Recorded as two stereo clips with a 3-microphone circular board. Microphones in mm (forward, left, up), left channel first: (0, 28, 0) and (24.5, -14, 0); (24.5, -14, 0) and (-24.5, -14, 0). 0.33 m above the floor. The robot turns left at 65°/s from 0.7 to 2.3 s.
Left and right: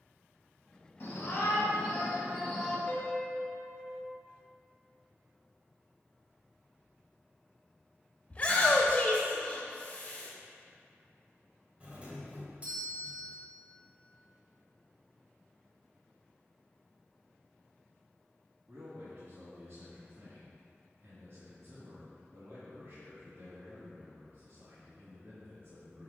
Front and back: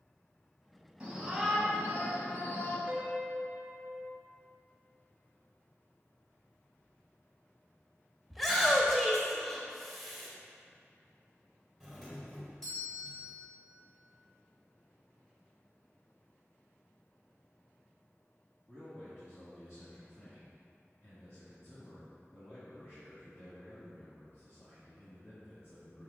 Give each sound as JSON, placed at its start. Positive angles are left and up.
{"t": 1.0, "sound": "a shout", "azimuth_deg": 115, "distance_m": 2.0}
{"t": 2.9, "sound": "a piano", "azimuth_deg": 135, "distance_m": 1.6}
{"t": 8.3, "sound": "a shout", "azimuth_deg": 85, "distance_m": 1.0}
{"t": 11.8, "sound": "a doorbell", "azimuth_deg": -75, "distance_m": 2.0}
{"t": 18.7, "sound": "a man speaking", "azimuth_deg": -25, "distance_m": 2.0}